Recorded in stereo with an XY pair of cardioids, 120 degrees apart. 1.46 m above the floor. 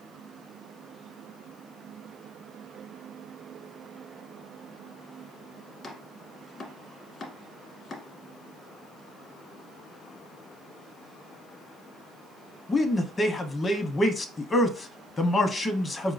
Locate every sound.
5.8 s chopping: 45° left, 1.3 m
12.7 s a man speaking: 30° left, 0.8 m